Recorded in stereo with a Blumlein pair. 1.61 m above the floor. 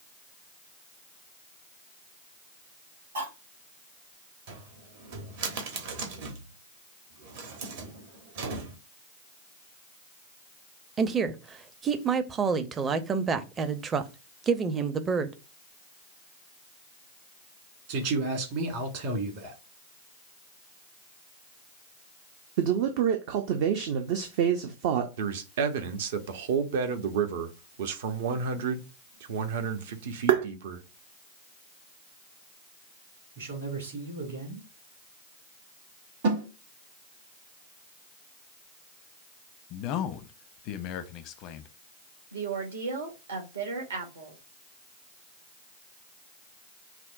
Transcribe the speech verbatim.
And here, keep my Polly till I come back, added Trot, giving him the bird. Since you ask me, I'll tell you that. The deliberate cultivation of this phase of thought. There is evidence that the whole bed of the river was from one hundred to one hundred fifty feet deeper. We shall never see you again? Known, the American exclaimed. The ordeal of bitter apple.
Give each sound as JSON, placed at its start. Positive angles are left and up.
{"t": 3.1, "sound": "cutlery clinking", "azimuth_deg": -65, "distance_m": 3.0}
{"t": 4.5, "sound": "a cupboard door", "azimuth_deg": -55, "distance_m": 1.1}
{"t": 11.0, "sound": "a woman speaking", "azimuth_deg": -20, "distance_m": 0.6}
{"t": 17.9, "sound": "a man speaking", "azimuth_deg": -50, "distance_m": 1.6}
{"t": 22.6, "sound": "a man speaking", "azimuth_deg": -50, "distance_m": 0.5}
{"t": 25.2, "sound": "a man speaking", "azimuth_deg": -55, "distance_m": 0.7}
{"t": 30.3, "sound": "tapping", "azimuth_deg": -55, "distance_m": 0.6}
{"t": 33.4, "sound": "a man speaking", "azimuth_deg": -65, "distance_m": 3.5}
{"t": 36.2, "sound": "a snare drum", "azimuth_deg": -55, "distance_m": 1.6}
{"t": 39.7, "sound": "a man speaking", "azimuth_deg": 40, "distance_m": 0.6}
{"t": 42.3, "sound": "a woman speaking", "azimuth_deg": -70, "distance_m": 1.3}